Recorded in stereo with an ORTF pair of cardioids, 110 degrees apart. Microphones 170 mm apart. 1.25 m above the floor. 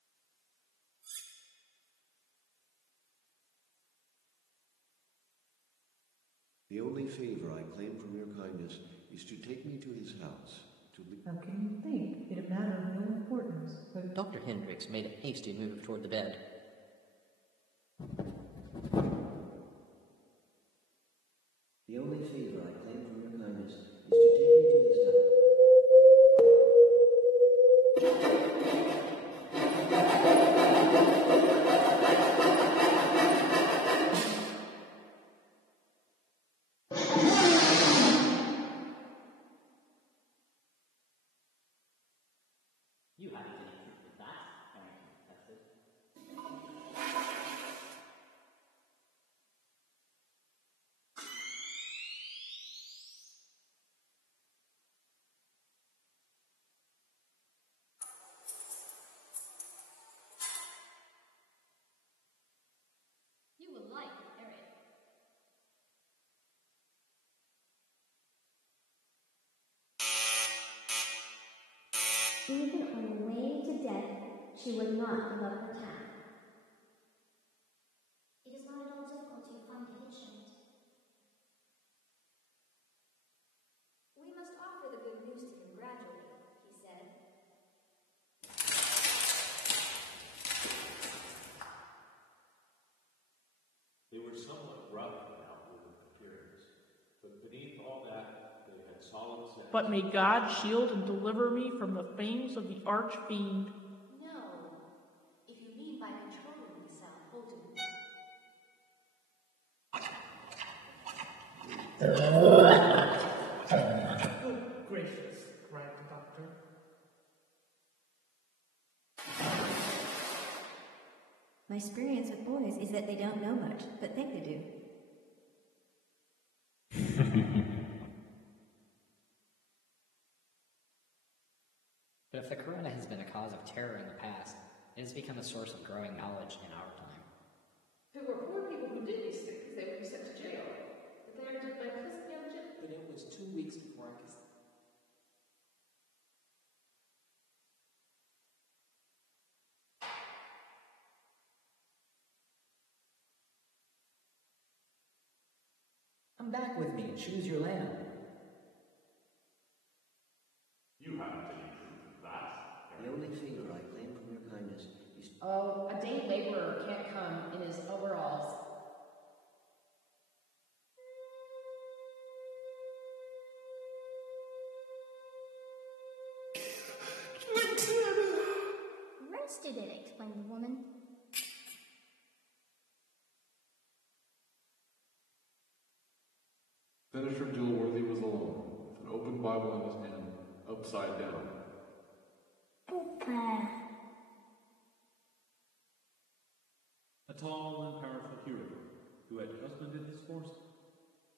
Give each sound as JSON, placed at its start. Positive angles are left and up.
{"t": 1.0, "sound": "cutlery clinking", "azimuth_deg": -70, "distance_m": 1.0}
{"t": 6.7, "sound": "a man speaking", "azimuth_deg": -65, "distance_m": 0.8}
{"t": 11.2, "sound": "a woman speaking", "azimuth_deg": -25, "distance_m": 1.1}
{"t": 14.2, "sound": "a man speaking", "azimuth_deg": -30, "distance_m": 0.5}
{"t": 18.0, "sound": "breathing", "azimuth_deg": 25, "distance_m": 0.6}
{"t": 21.9, "sound": "a man speaking", "azimuth_deg": -35, "distance_m": 1.0}
{"t": 24.1, "sound": "an alarm", "azimuth_deg": 0, "distance_m": 1.1}
{"t": 28.0, "sound": "sawing", "azimuth_deg": 5, "distance_m": 2.5}
{"t": 34.1, "sound": "a snare drum", "azimuth_deg": -70, "distance_m": 1.0}
{"t": 36.9, "sound": "a scream", "azimuth_deg": 20, "distance_m": 1.1}
{"t": 43.2, "sound": "a man speaking", "azimuth_deg": 30, "distance_m": 1.2}
{"t": 46.2, "sound": "a toilet flushing", "azimuth_deg": -55, "distance_m": 0.7}
{"t": 51.2, "sound": "a camera shutter", "azimuth_deg": -5, "distance_m": 3.0}
{"t": 58.0, "sound": "scissors", "azimuth_deg": 60, "distance_m": 2.0}
{"t": 63.6, "sound": "a woman speaking", "azimuth_deg": -50, "distance_m": 1.8}
{"t": 70.0, "sound": "a doorbell", "azimuth_deg": 0, "distance_m": 1.2}
{"t": 72.5, "sound": "a woman speaking", "azimuth_deg": 20, "distance_m": 1.2}
{"t": 78.5, "sound": "a woman speaking", "azimuth_deg": 35, "distance_m": 3.5}
{"t": 84.2, "sound": "a woman speaking", "azimuth_deg": 55, "distance_m": 2.0}
{"t": 88.4, "sound": "a crack", "azimuth_deg": 65, "distance_m": 1.7}
{"t": 94.1, "sound": "a man speaking", "azimuth_deg": 30, "distance_m": 2.5}
{"t": 99.7, "sound": "a woman speaking", "azimuth_deg": 10, "distance_m": 0.6}
{"t": 104.1, "sound": "a woman speaking", "azimuth_deg": 25, "distance_m": 2.5}
{"t": 107.8, "sound": "a violin", "azimuth_deg": 0, "distance_m": 0.6}
{"t": 109.9, "sound": "chewing", "azimuth_deg": -45, "distance_m": 0.6}
{"t": 114.4, "sound": "a man speaking", "azimuth_deg": -20, "distance_m": 3.0}
{"t": 119.2, "sound": "a splash", "azimuth_deg": 15, "distance_m": 2.0}
{"t": 121.7, "sound": "a woman speaking", "azimuth_deg": -50, "distance_m": 0.8}
{"t": 126.9, "sound": "laughter", "azimuth_deg": 45, "distance_m": 0.6}
{"t": 132.3, "sound": "a man speaking", "azimuth_deg": 45, "distance_m": 0.7}
{"t": 138.1, "sound": "a woman speaking", "azimuth_deg": 60, "distance_m": 2.0}
{"t": 142.8, "sound": "a woman speaking", "azimuth_deg": 50, "distance_m": 1.8}
{"t": 150.0, "sound": "a gunshot", "azimuth_deg": 30, "distance_m": 3.0}
{"t": 156.4, "sound": "a man speaking", "azimuth_deg": -50, "distance_m": 1.3}
{"t": 161.0, "sound": "a man speaking", "azimuth_deg": 5, "distance_m": 1.9}
{"t": 163.0, "sound": "a man speaking", "azimuth_deg": -5, "distance_m": 1.7}
{"t": 165.4, "sound": "a woman speaking", "azimuth_deg": -40, "distance_m": 1.1}
{"t": 171.0, "sound": "a flute", "azimuth_deg": 25, "distance_m": 1.5}
{"t": 176.5, "sound": "a sneeze", "azimuth_deg": -50, "distance_m": 0.9}
{"t": 179.2, "sound": "a woman speaking", "azimuth_deg": -15, "distance_m": 0.7}
{"t": 181.3, "sound": "keys jangling", "azimuth_deg": 30, "distance_m": 0.7}
{"t": 187.1, "sound": "a man speaking", "azimuth_deg": 5, "distance_m": 2.0}
{"t": 192.9, "sound": "a child speaking", "azimuth_deg": 10, "distance_m": 1.0}
{"t": 197.3, "sound": "a man speaking", "azimuth_deg": -50, "distance_m": 0.9}